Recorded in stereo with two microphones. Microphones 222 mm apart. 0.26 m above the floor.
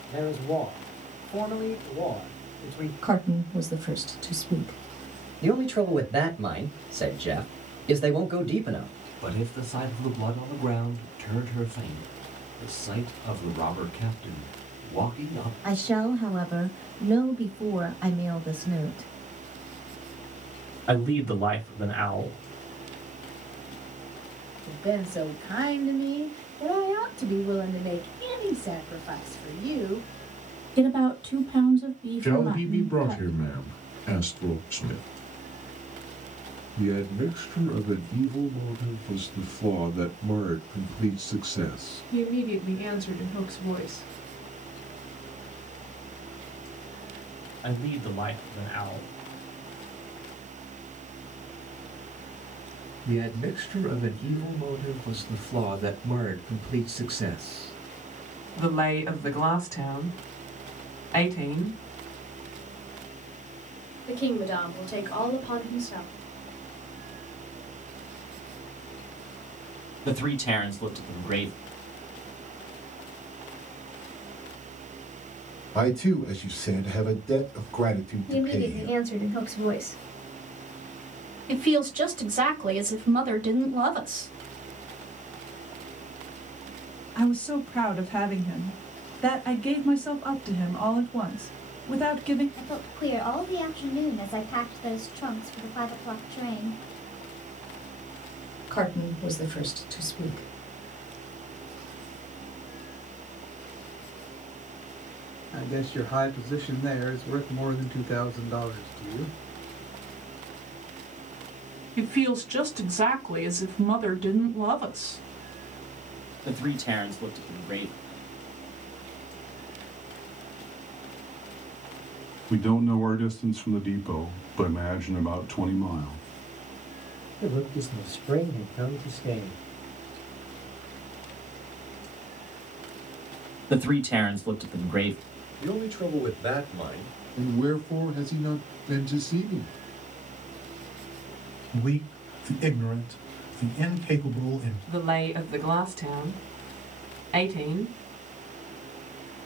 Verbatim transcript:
There is war. Formally war. Between... Carton was the first to speak. The only trouble with that mine, said Jeff, is they won't go deep enough. But if the sight of the blood on the ground turned her faint, the sight of the robber captain walking up... I shall, however, know before I mail this note. I lead the life of an owl. You've been so kind to me that I ought to be willing to make any sacrifice for you. Get about two pounds of beef. Shall he be brought here, ma'am? Asked Rokesmith. The admixture of an evil motive was the flaw that marred complete success. He immediately answered in Hook's voice. I lead the life of an owl. The admixture of an evil motive was the flaw that marred complete success. The Lay of the Glass Town. eighteen. The king, madame, will take all upon himself. The three Terrans looked at them gravely. I too, as you said, have a debt of gratitude to pay. He immediately answered in Hook's voice. It feels just exactly as if Mother didn't love us. I was so proud of having him that I gave myself up to him all at once, without giving... I felt queer all the afternoon as I packed those trunks for the five o'clock train. Carton was the first to speak. I guess your high position there is worth more than two thousand dollars to you. It feels just exactly as if Mother didn't love us. The three Terrans looked at him gravely. We don't know our distance from the depot, but imagine about twenty miles. It looked as though spring had come to stay. The three Terrans looked at them gravely. The only trouble with that mine... And wherefore has he not been to see me? Weak, the ignorant, the incapable, and... The Lay of the Glass Town. eighteen.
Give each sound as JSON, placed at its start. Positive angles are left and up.
{"t": 0.1, "sound": "a man speaking", "side_deg": 10, "distance_m": 1.4}
{"t": 3.0, "sound": "a woman speaking", "side_deg": -15, "distance_m": 1.1}
{"t": 5.4, "sound": "a man speaking", "side_deg": -25, "distance_m": 1.5}
{"t": 9.2, "sound": "a man speaking", "side_deg": 25, "distance_m": 1.7}
{"t": 15.6, "sound": "a woman speaking", "side_deg": -10, "distance_m": 0.9}
{"t": 20.9, "sound": "a man speaking", "side_deg": 10, "distance_m": 1.7}
{"t": 24.7, "sound": "a woman speaking", "side_deg": -20, "distance_m": 1.3}
{"t": 30.8, "sound": "a woman speaking", "side_deg": -20, "distance_m": 1.2}
{"t": 32.2, "sound": "a man speaking", "side_deg": 10, "distance_m": 1.4}
{"t": 36.8, "sound": "a man speaking", "side_deg": -20, "distance_m": 1.5}
{"t": 42.1, "sound": "a woman speaking", "side_deg": 20, "distance_m": 1.5}
{"t": 47.6, "sound": "a man speaking", "side_deg": 25, "distance_m": 1.4}
{"t": 53.0, "sound": "a man speaking", "side_deg": -25, "distance_m": 1.8}
{"t": 58.6, "sound": "a woman speaking", "side_deg": 15, "distance_m": 1.9}
{"t": 64.1, "sound": "a woman speaking", "side_deg": 15, "distance_m": 1.8}
{"t": 70.0, "sound": "a man speaking", "side_deg": 30, "distance_m": 1.8}
{"t": 75.8, "sound": "a man speaking", "side_deg": 5, "distance_m": 0.9}
{"t": 78.3, "sound": "a woman speaking", "side_deg": 10, "distance_m": 1.6}
{"t": 81.5, "sound": "a woman speaking", "side_deg": -35, "distance_m": 1.1}
{"t": 87.2, "sound": "a woman speaking", "side_deg": 5, "distance_m": 0.9}
{"t": 92.6, "sound": "a woman speaking", "side_deg": 15, "distance_m": 1.1}
{"t": 98.7, "sound": "a woman speaking", "side_deg": 20, "distance_m": 1.8}
{"t": 105.5, "sound": "a man speaking", "side_deg": 10, "distance_m": 1.3}
{"t": 112.0, "sound": "a woman speaking", "side_deg": -30, "distance_m": 1.7}
{"t": 116.5, "sound": "a man speaking", "side_deg": -15, "distance_m": 1.0}
{"t": 122.5, "sound": "a man speaking", "side_deg": 0, "distance_m": 1.7}
{"t": 127.4, "sound": "a man speaking", "side_deg": 10, "distance_m": 1.6}
{"t": 133.7, "sound": "a man speaking", "side_deg": -10, "distance_m": 1.0}
{"t": 135.6, "sound": "a man speaking", "side_deg": -20, "distance_m": 0.9}
{"t": 137.4, "sound": "a man speaking", "side_deg": -15, "distance_m": 1.1}
{"t": 141.7, "sound": "a man speaking", "side_deg": 10, "distance_m": 1.6}
{"t": 144.9, "sound": "a woman speaking", "side_deg": -25, "distance_m": 1.8}